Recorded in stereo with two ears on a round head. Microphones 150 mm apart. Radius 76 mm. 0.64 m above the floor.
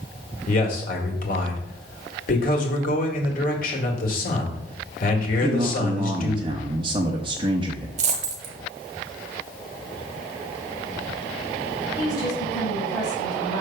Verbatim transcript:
Yes, I replied, because we're going in the direction of the sun, and here the sun is due. Town, somewhat of a stranger here. He's just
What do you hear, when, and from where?
0.5 s a man speaking: 55° left (ahead or behind), 1.8 m
5.4 s a man speaking: 30° right (ahead or behind), 0.8 m
8.0 s a dropped coin: 40° right (ahead or behind), 1.0 m
12.0 s a woman speaking: 20° left (ahead or behind), 3.5 m